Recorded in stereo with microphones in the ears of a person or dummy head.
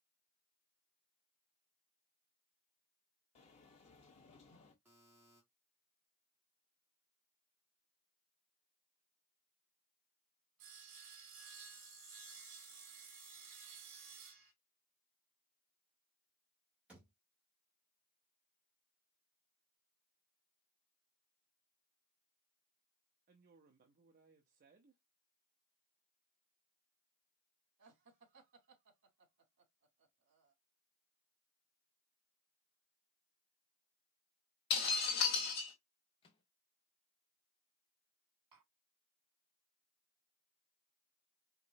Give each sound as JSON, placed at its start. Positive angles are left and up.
{"t": 3.4, "sound": "a sliding door", "side_deg": 35, "distance_m": 1.0}
{"t": 4.8, "sound": "a buzzer", "side_deg": -10, "distance_m": 2.0}
{"t": 10.6, "sound": "sawing", "side_deg": -65, "distance_m": 2.0}
{"t": 16.9, "sound": "a thud", "side_deg": -5, "distance_m": 2.0}
{"t": 23.3, "sound": "a woman speaking", "side_deg": -45, "distance_m": 0.8}
{"t": 27.8, "sound": "laughter", "side_deg": -65, "distance_m": 2.5}
{"t": 34.7, "sound": "breaking glass", "side_deg": 55, "distance_m": 2.0}
{"t": 36.2, "sound": "a microwave", "side_deg": 30, "distance_m": 1.0}
{"t": 38.5, "sound": "tapping", "side_deg": -25, "distance_m": 3.5}